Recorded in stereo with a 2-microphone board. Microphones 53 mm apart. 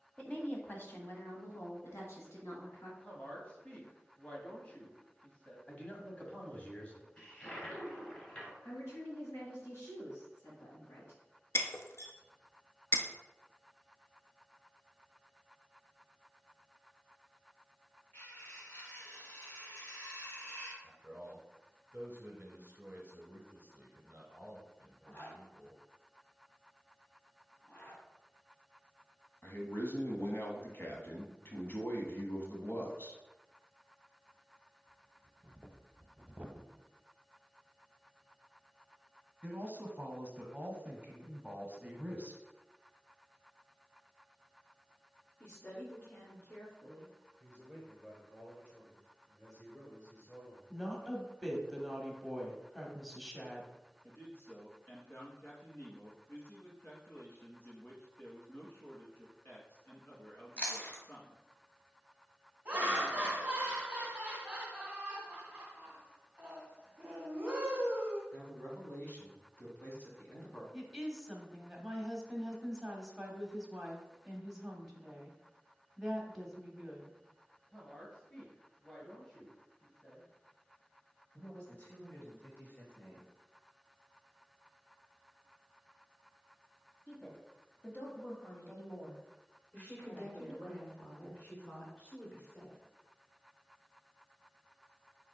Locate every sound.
0.2 s a woman speaking: 20° left (ahead or behind), 1.1 m; by 2.9 s 65° left (ahead or behind), 2.5 m
3.0 s a woman speaking: 25° left (ahead or behind), 1.4 m
5.7 s a man speaking: 25° left (ahead or behind), 1.3 m
7.2 s a toilet flushing: 25° left (ahead or behind), 2.5 m
8.6 s a woman speaking: 55° left (ahead or behind), 2.5 m
11.6 s breaking glass: 60° left (ahead or behind), 0.7 m
18.1 s cutlery clinking: 40° left (ahead or behind), 2 m
20.8 s a man speaking: 35° right (ahead or behind), 2.5 m
25.1 s a zipper: 35° left (ahead or behind), 1.0 m
29.4 s a man speaking: 40° left (ahead or behind), 1.4 m
34.9 s breathing: 25° right (ahead or behind), 0.6 m
39.4 s a man speaking: 20° right (ahead or behind), 1.1 m
45.4 s a woman speaking: 45° left (ahead or behind), 2 m
47.4 s a man speaking: 35° left (ahead or behind), 2.5 m
50.7 s a woman speaking: 5° left (ahead or behind), 1.4 m
54.0 s a man speaking: 40° left (ahead or behind), 2 m
60.6 s chewing: 20° left (ahead or behind), 1.6 m
62.6 s laughter: 25° right (ahead or behind), 2 m
68.3 s a man speaking: 30° left (ahead or behind), 1.8 m
70.7 s a woman speaking: 5° right (ahead or behind), 1.1 m
77.7 s a woman speaking: 10° left (ahead or behind), 1.6 m
81.3 s a man speaking: 30° left (ahead or behind), 3 m
87.1 s a woman speaking: 30° left (ahead or behind), 1.3 m
89.7 s a woman speaking: 35° left (ahead or behind), 3 m